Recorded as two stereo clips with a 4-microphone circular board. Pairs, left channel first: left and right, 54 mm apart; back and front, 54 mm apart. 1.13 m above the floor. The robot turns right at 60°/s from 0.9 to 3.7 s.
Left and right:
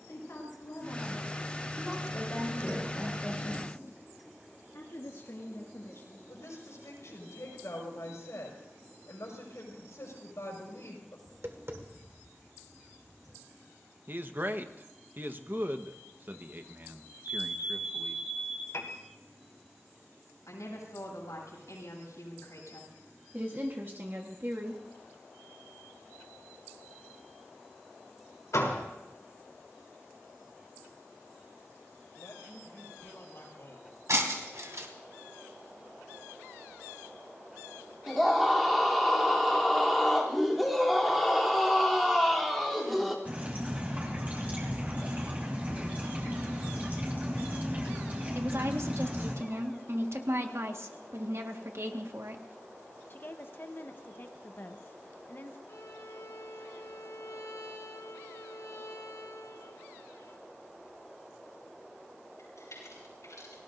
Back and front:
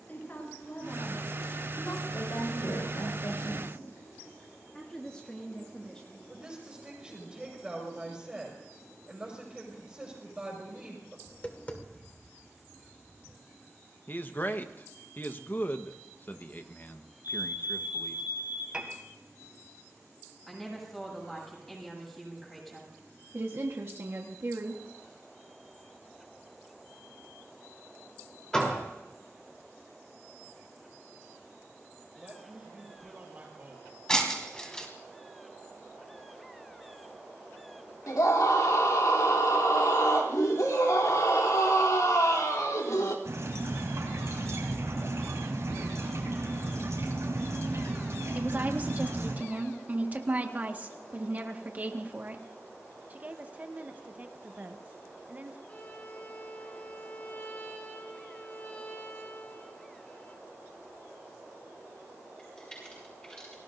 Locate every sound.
0.1 s a woman speaking: 120° left, 8 m; by 2.0 s 170° right, 8 m
2.1 s a woman speaking: 135° left, 6 m; by 3.9 s 130° right, 6 m
4.7 s a woman speaking: 110° left, 2.0 m
6.3 s a woman speaking: 75° left, 6 m
11.3 s tapping: 120° right, 1.9 m
14.1 s a man speaking: 135° right, 1.2 m
17.2 s a fire alarm: 50° right, 9 m
18.7 s a piano: 70° left, 2.5 m
20.5 s a woman speaking: 95° left, 8 m
23.3 s a woman speaking: 40° right, 1.4 m
28.5 s a door slam: 100° left, 4 m
32.1 s a man speaking: 65° left, 5 m
34.1 s breaking glass: 105° right, 2.5 m
38.1 s a scream: straight behind, 3.5 m
43.2 s dripping: 30° right, 6.5 m
48.3 s a woman speaking: 60° right, 1.8 m
53.1 s a woman speaking: 55° left, 1.0 m
55.7 s a violin: 120° left, 1.4 m
62.4 s a crack: 105° left, 10 m